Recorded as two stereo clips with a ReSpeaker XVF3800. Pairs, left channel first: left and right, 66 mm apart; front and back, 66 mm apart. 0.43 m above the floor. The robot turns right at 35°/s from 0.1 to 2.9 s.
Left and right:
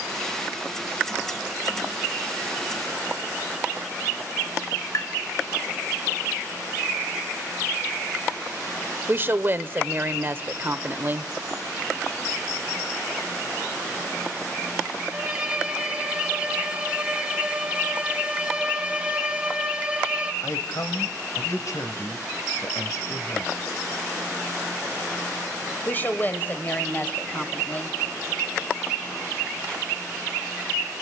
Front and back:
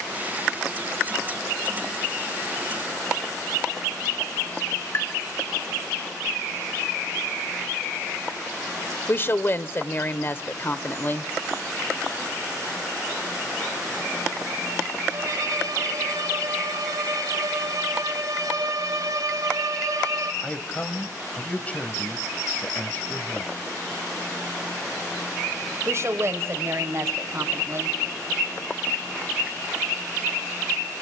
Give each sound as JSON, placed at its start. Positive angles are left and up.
{"t": 4.9, "sound": "tapping", "azimuth_deg": 50, "distance_m": 1.5}
{"t": 9.1, "sound": "a woman speaking", "azimuth_deg": -45, "distance_m": 1.1}
{"t": 15.1, "sound": "a violin", "azimuth_deg": -165, "distance_m": 1.2}
{"t": 20.4, "sound": "a man speaking", "azimuth_deg": 65, "distance_m": 2.5}
{"t": 25.9, "sound": "a woman speaking", "azimuth_deg": 145, "distance_m": 2.0}